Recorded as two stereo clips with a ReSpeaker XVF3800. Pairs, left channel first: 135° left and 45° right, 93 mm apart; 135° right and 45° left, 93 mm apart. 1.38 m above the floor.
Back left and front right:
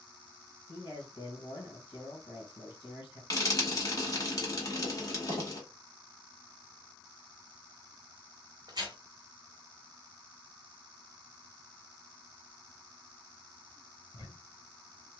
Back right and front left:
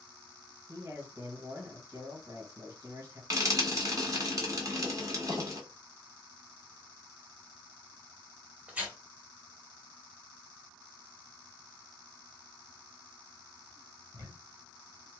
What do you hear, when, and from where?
0.7 s a man speaking: 105° left, 1.6 m
3.3 s frying: 90° left, 1.2 m
8.7 s tearing paper: 25° right, 1.2 m
14.1 s ticking: 95° left, 1.6 m